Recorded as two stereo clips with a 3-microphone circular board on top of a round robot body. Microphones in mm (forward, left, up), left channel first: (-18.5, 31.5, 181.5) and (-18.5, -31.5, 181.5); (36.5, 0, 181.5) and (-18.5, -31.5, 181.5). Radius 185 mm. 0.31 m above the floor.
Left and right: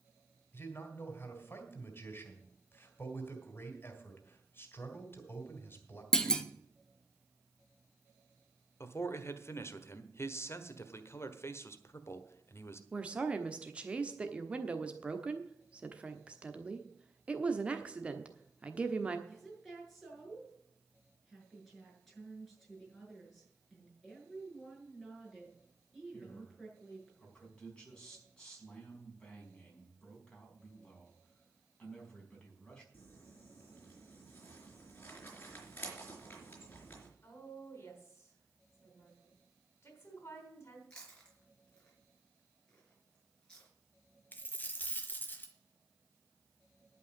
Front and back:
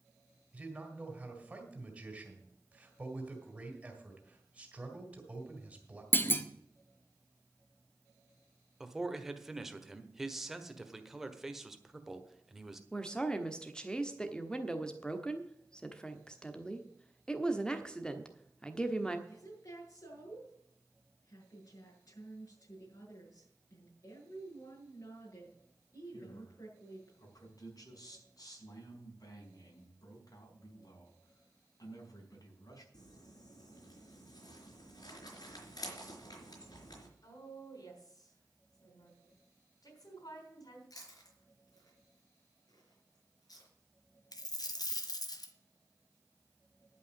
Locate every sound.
0.5 s a man speaking: 140° left, 3 m
6.1 s a clunk: 20° left, 1.4 m
8.8 s a man speaking: 125° left, 1.6 m
12.9 s a woman speaking: 35° right, 1.5 m
19.3 s a woman speaking: straight ahead, 7 m
26.1 s a man speaking: 15° left, 5.5 m
32.9 s crumpling: 25° left, 4.5 m
37.2 s a woman speaking: 35° left, 4 m
40.9 s chewing: 15° left, 4 m
44.3 s a dropped coin: 30° left, 1.3 m